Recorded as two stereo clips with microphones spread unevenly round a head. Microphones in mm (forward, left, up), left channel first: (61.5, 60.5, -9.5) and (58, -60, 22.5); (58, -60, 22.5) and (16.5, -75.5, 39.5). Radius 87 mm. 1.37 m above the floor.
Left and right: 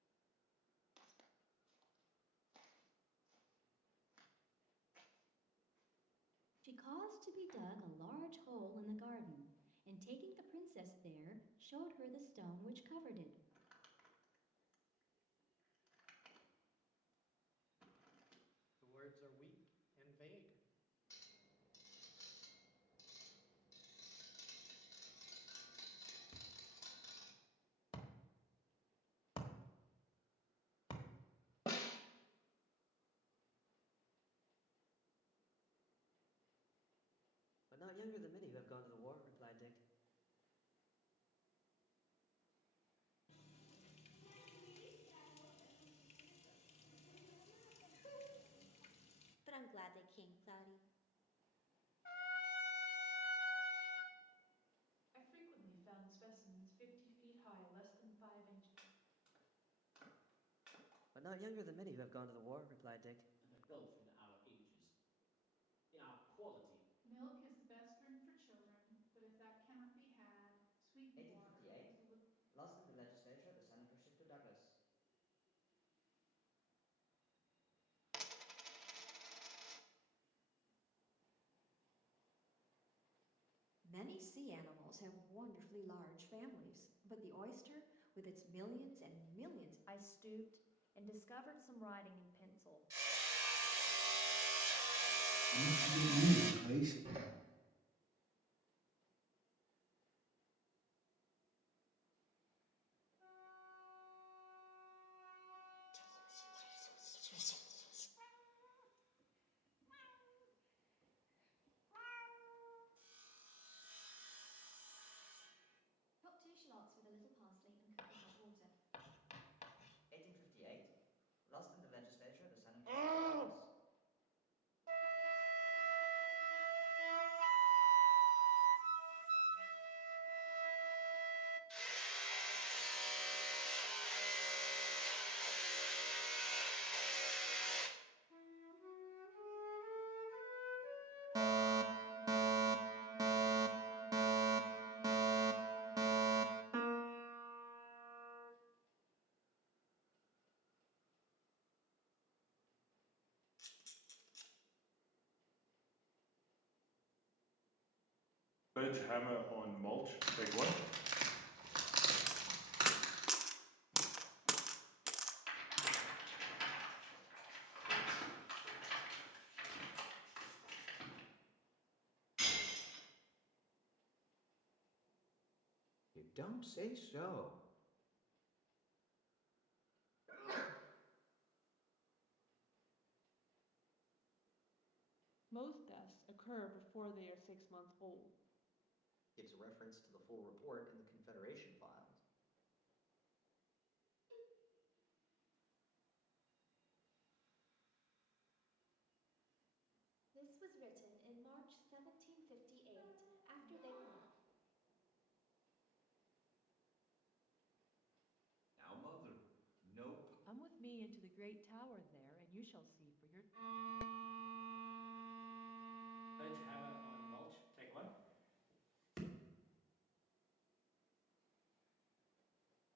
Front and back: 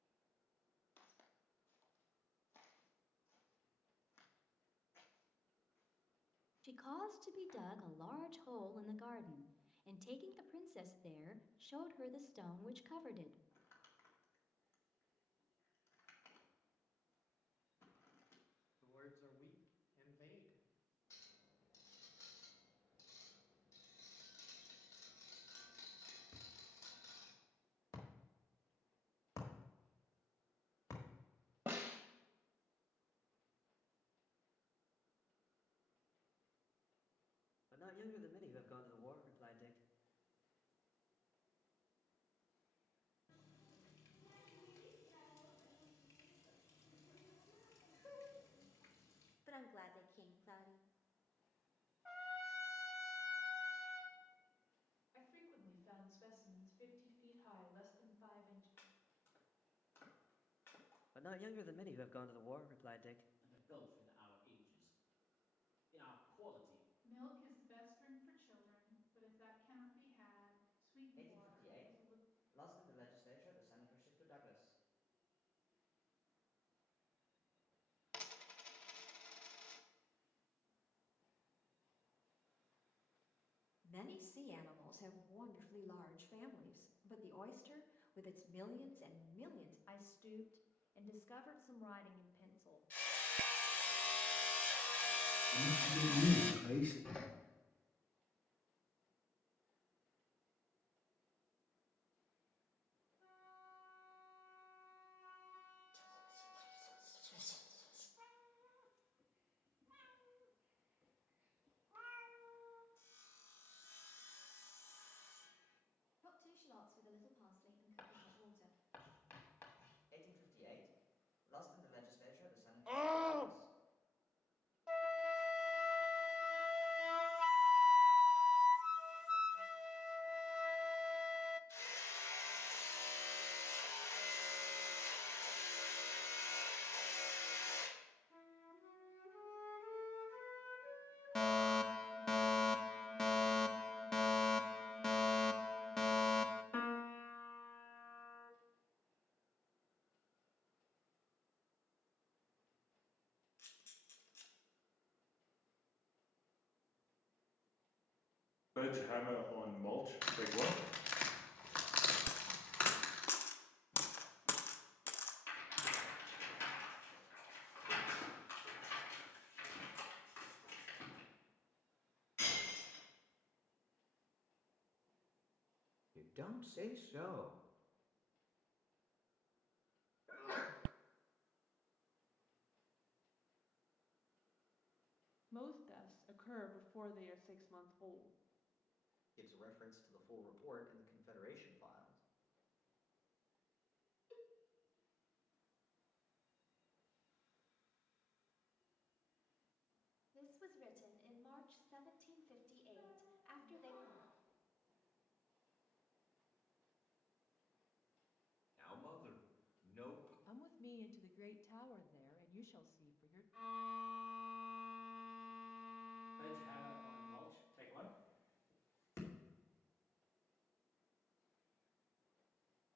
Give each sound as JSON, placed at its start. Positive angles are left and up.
{"t": 1.0, "sound": "footsteps", "azimuth_deg": -25, "distance_m": 1.8}
{"t": 6.6, "sound": "a woman speaking", "azimuth_deg": -75, "distance_m": 0.9}
{"t": 13.5, "sound": "crumpling", "azimuth_deg": -15, "distance_m": 2.0}
{"t": 18.8, "sound": "a man speaking", "azimuth_deg": 10, "distance_m": 1.8}
{"t": 21.1, "sound": "a clink", "azimuth_deg": 20, "distance_m": 2.0}
{"t": 26.3, "sound": "a thud", "azimuth_deg": 40, "distance_m": 1.4}
{"t": 31.7, "sound": "a snare drum", "azimuth_deg": 165, "distance_m": 0.6}
{"t": 37.7, "sound": "a man speaking", "azimuth_deg": 40, "distance_m": 1.0}
{"t": 43.3, "sound": "a running tap", "azimuth_deg": 55, "distance_m": 0.7}
{"t": 49.5, "sound": "a woman speaking", "azimuth_deg": 55, "distance_m": 0.8}
{"t": 52.0, "sound": "a trumpet", "azimuth_deg": 120, "distance_m": 0.7}
{"t": 55.1, "sound": "a woman speaking", "azimuth_deg": 10, "distance_m": 5.0}
{"t": 58.8, "sound": "chopping", "azimuth_deg": -10, "distance_m": 3.5}
{"t": 61.1, "sound": "a man speaking", "azimuth_deg": -25, "distance_m": 0.7}
{"t": 63.4, "sound": "a man speaking", "azimuth_deg": 30, "distance_m": 4.0}
{"t": 67.0, "sound": "a woman speaking", "azimuth_deg": -20, "distance_m": 4.0}
{"t": 71.2, "sound": "a man speaking", "azimuth_deg": 25, "distance_m": 1.8}
{"t": 78.1, "sound": "a dropped coin", "azimuth_deg": -55, "distance_m": 0.7}
{"t": 83.8, "sound": "a woman speaking", "azimuth_deg": -20, "distance_m": 1.8}
{"t": 89.9, "sound": "a woman speaking", "azimuth_deg": 25, "distance_m": 1.1}
{"t": 92.9, "sound": "hammering", "azimuth_deg": -40, "distance_m": 1.9}
{"t": 95.5, "sound": "a man speaking", "azimuth_deg": -35, "distance_m": 2.5}
{"t": 97.0, "sound": "a door slam", "azimuth_deg": -50, "distance_m": 2.0}
{"t": 103.2, "sound": "a flute", "azimuth_deg": -20, "distance_m": 4.5}
{"t": 105.9, "sound": "whispering", "azimuth_deg": 75, "distance_m": 0.7}
{"t": 108.2, "sound": "a cat meowing", "azimuth_deg": 180, "distance_m": 0.8}
{"t": 113.0, "sound": "sawing", "azimuth_deg": -15, "distance_m": 1.3}
{"t": 116.2, "sound": "a woman speaking", "azimuth_deg": -15, "distance_m": 3.5}
{"t": 118.0, "sound": "writing", "azimuth_deg": 65, "distance_m": 1.0}
{"t": 120.1, "sound": "a man speaking", "azimuth_deg": 15, "distance_m": 3.0}
{"t": 122.9, "sound": "a scream", "azimuth_deg": -85, "distance_m": 0.9}
{"t": 124.9, "sound": "a flute", "azimuth_deg": -80, "distance_m": 0.6}
{"t": 131.7, "sound": "hammering", "azimuth_deg": 0, "distance_m": 1.1}
{"t": 138.3, "sound": "a flute", "azimuth_deg": -25, "distance_m": 2.5}
{"t": 141.3, "sound": "a fire alarm", "azimuth_deg": -25, "distance_m": 0.9}
{"t": 146.7, "sound": "a piano", "azimuth_deg": -40, "distance_m": 1.0}
{"t": 153.6, "sound": "a camera shutter", "azimuth_deg": 30, "distance_m": 1.3}
{"t": 158.8, "sound": "hammering", "azimuth_deg": 15, "distance_m": 1.5}
{"t": 160.2, "sound": "tearing paper", "azimuth_deg": -45, "distance_m": 1.8}
{"t": 162.3, "sound": "a dropped coin", "azimuth_deg": -20, "distance_m": 0.9}
{"t": 165.5, "sound": "a rattle", "azimuth_deg": -5, "distance_m": 4.0}
{"t": 172.4, "sound": "breaking glass", "azimuth_deg": -10, "distance_m": 3.5}
{"t": 176.2, "sound": "a man speaking", "azimuth_deg": 135, "distance_m": 0.6}
{"t": 180.3, "sound": "a sneeze", "azimuth_deg": -25, "distance_m": 4.0}
{"t": 185.5, "sound": "a woman speaking", "azimuth_deg": 75, "distance_m": 0.6}
{"t": 189.4, "sound": "a man speaking", "azimuth_deg": 25, "distance_m": 1.5}
{"t": 194.3, "sound": "a cowbell", "azimuth_deg": -40, "distance_m": 4.0}
{"t": 200.3, "sound": "a woman speaking", "azimuth_deg": -50, "distance_m": 2.5}
{"t": 202.9, "sound": "a squeak", "azimuth_deg": -20, "distance_m": 5.0}
{"t": 208.8, "sound": "a man speaking", "azimuth_deg": -35, "distance_m": 3.0}
{"t": 210.5, "sound": "a woman speaking", "azimuth_deg": 10, "distance_m": 0.8}
{"t": 213.5, "sound": "a violin", "azimuth_deg": -90, "distance_m": 1.7}
{"t": 216.4, "sound": "hammering", "azimuth_deg": -5, "distance_m": 2.5}